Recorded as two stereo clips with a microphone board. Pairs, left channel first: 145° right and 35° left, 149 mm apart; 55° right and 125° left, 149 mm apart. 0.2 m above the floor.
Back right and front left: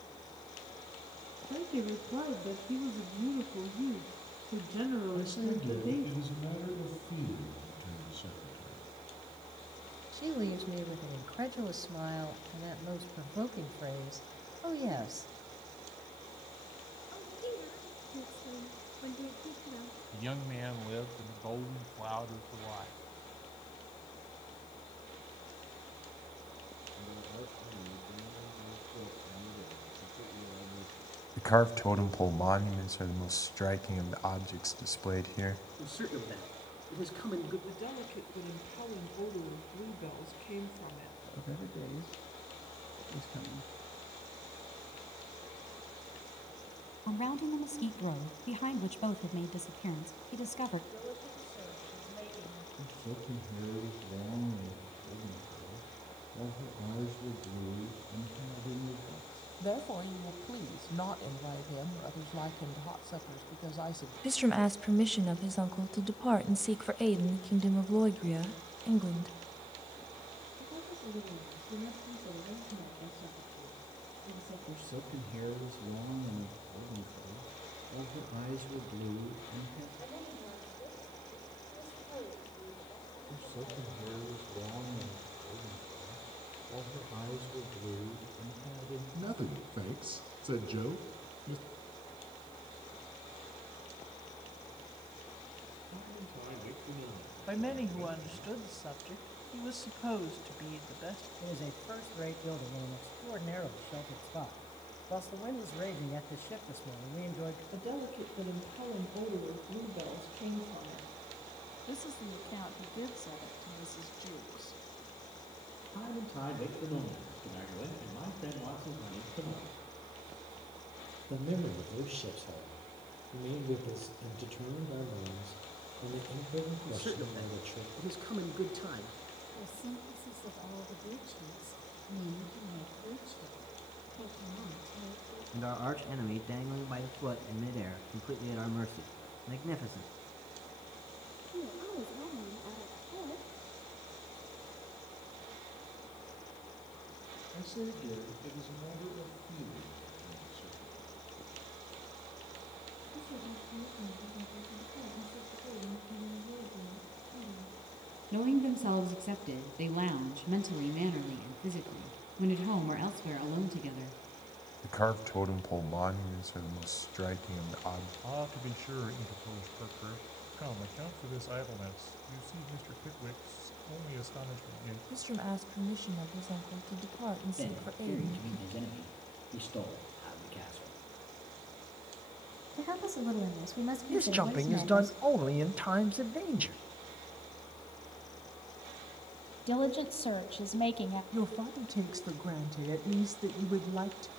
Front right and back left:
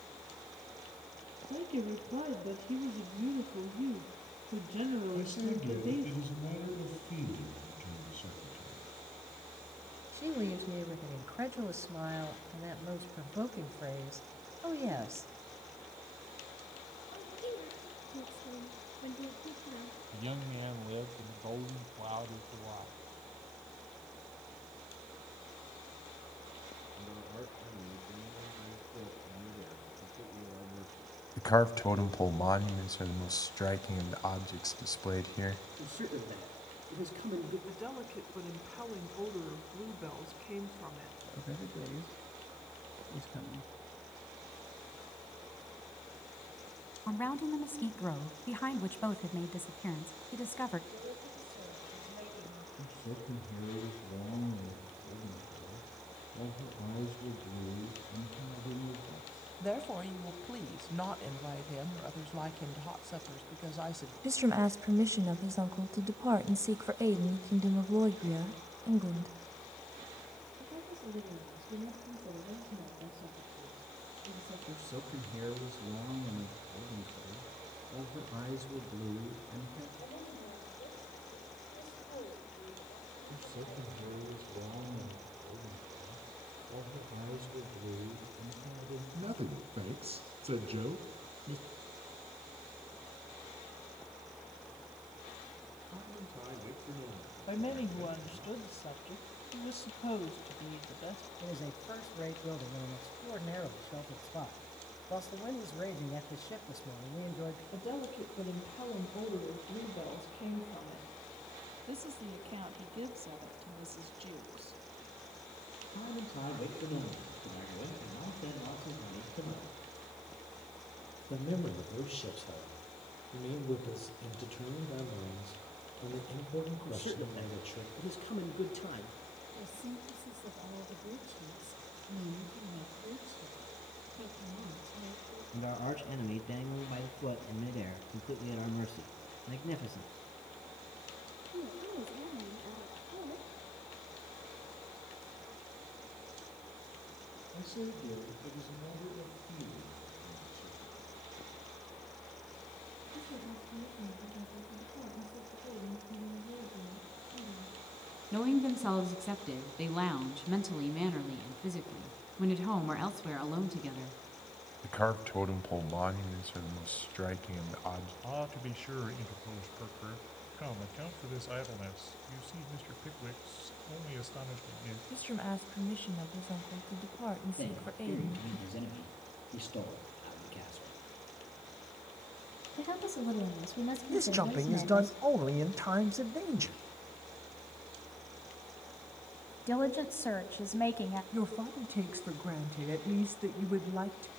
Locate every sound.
1.5 s a woman speaking: 90° left, 2.5 m
5.1 s a man speaking: 80° right, 6.5 m
10.1 s a woman speaking: 70° left, 1.8 m
17.1 s a woman speaking: 80° right, 3 m
20.1 s a man speaking: 125° left, 1.2 m
27.0 s a man speaking: 55° left, 4 m
31.4 s a man speaking: 100° right, 1.2 m
35.8 s a man speaking: 125° left, 3.5 m
37.7 s a woman speaking: 155° right, 1.8 m
41.3 s a man speaking: 110° right, 1.2 m
47.1 s a woman speaking: 130° right, 1.4 m
50.9 s a woman speaking: 120° left, 6.5 m
52.8 s a man speaking: 35° right, 7 m
59.6 s a woman speaking: 145° right, 1.3 m
64.2 s a woman speaking: 120° left, 1.0 m
70.6 s a woman speaking: 65° left, 6 m
74.7 s a man speaking: 55° left, 4.5 m
80.0 s a woman speaking: 75° right, 9 m
83.3 s a man speaking: 115° left, 6.5 m
89.1 s a man speaking: 85° left, 3 m
95.9 s a man speaking: 55° left, 6 m
97.5 s a woman speaking: 55° right, 1.5 m
101.4 s a man speaking: 90° right, 1.7 m
107.7 s a woman speaking: 10° right, 6.5 m
111.9 s a woman speaking: 155° left, 1.9 m
115.9 s a man speaking: 65° right, 7.5 m
121.3 s a man speaking: 10° right, 6 m
126.8 s a man speaking: 25° right, 3 m
129.6 s a woman speaking: 85° left, 7 m
135.5 s a man speaking: 35° right, 2 m
141.5 s a woman speaking: 100° left, 6.5 m
147.5 s a man speaking: 60° right, 8.5 m
153.1 s a woman speaking: 20° right, 6.5 m
158.3 s a woman speaking: 35° left, 2.5 m
164.8 s a man speaking: 125° right, 1.1 m
168.2 s a man speaking: 40° left, 1.2 m
175.1 s a woman speaking: 10° left, 1.1 m
177.6 s a man speaking: 65° right, 7 m
182.7 s a woman speaking: 25° right, 2.5 m
184.1 s a man speaking: 100° left, 1.0 m
189.7 s a woman speaking: 125° right, 1.9 m
191.3 s a woman speaking: 65° left, 1.4 m